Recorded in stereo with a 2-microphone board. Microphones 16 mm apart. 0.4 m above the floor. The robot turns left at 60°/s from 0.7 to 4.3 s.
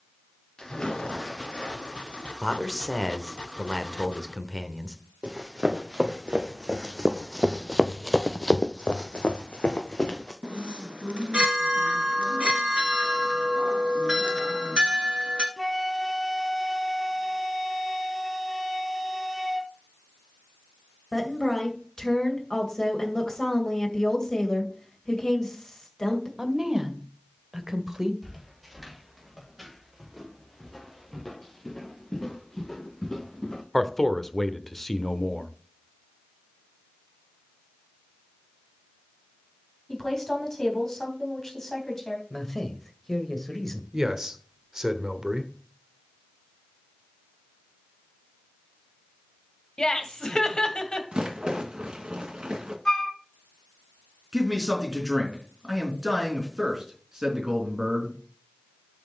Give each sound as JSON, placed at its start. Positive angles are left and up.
{"t": 0.6, "sound": "a splash", "azimuth_deg": 145, "distance_m": 2.5}
{"t": 2.4, "sound": "a man speaking", "azimuth_deg": 90, "distance_m": 1.1}
{"t": 5.2, "sound": "running footsteps", "side_deg": -70, "distance_m": 2.5}
{"t": 10.4, "sound": "a chime", "side_deg": -85, "distance_m": 1.5}
{"t": 15.6, "sound": "a flute", "side_deg": -5, "distance_m": 1.2}
{"t": 21.1, "sound": "a woman speaking", "side_deg": 45, "distance_m": 2.0}
{"t": 26.4, "sound": "a woman speaking", "side_deg": -30, "distance_m": 1.3}
{"t": 28.2, "sound": "footsteps", "side_deg": -10, "distance_m": 4.0}
{"t": 33.7, "sound": "a man speaking", "side_deg": 25, "distance_m": 0.8}
{"t": 39.9, "sound": "a woman speaking", "side_deg": 25, "distance_m": 3.0}
{"t": 42.3, "sound": "a man speaking", "side_deg": 20, "distance_m": 1.6}
{"t": 43.9, "sound": "a man speaking", "side_deg": -30, "distance_m": 1.1}
{"t": 49.8, "sound": "laughter", "side_deg": 55, "distance_m": 1.8}
{"t": 51.1, "sound": "a rattle", "side_deg": -75, "distance_m": 2.0}
{"t": 52.9, "sound": "a flute", "side_deg": 50, "distance_m": 1.9}
{"t": 54.3, "sound": "a man speaking", "side_deg": -40, "distance_m": 4.0}